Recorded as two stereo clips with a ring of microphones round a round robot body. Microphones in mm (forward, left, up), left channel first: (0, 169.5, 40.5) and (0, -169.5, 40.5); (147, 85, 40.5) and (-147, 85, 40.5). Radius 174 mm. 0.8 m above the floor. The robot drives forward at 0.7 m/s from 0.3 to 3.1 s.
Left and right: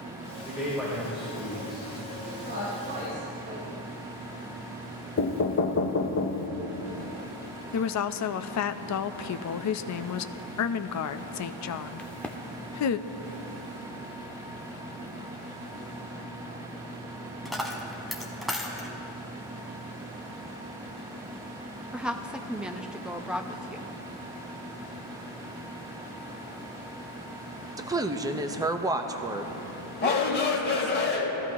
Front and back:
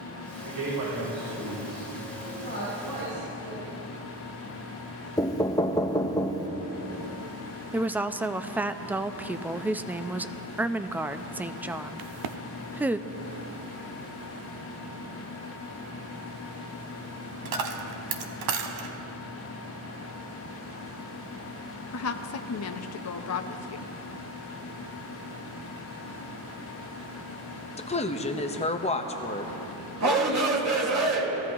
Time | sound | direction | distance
0.5 | a man speaking | straight behind | 3 m
2.2 | a man speaking | 150° right | 4 m
5.2 | knocking | 70° left | 0.8 m
7.7 | a woman speaking | 95° left | 0.6 m
12.0 | a crack | 175° left | 0.6 m
17.4 | a dropped coin | straight behind | 1.0 m
21.9 | a woman speaking | 5° right | 0.7 m
27.8 | a woman speaking | 25° right | 0.7 m
30.0 | a shout | 150° left | 3 m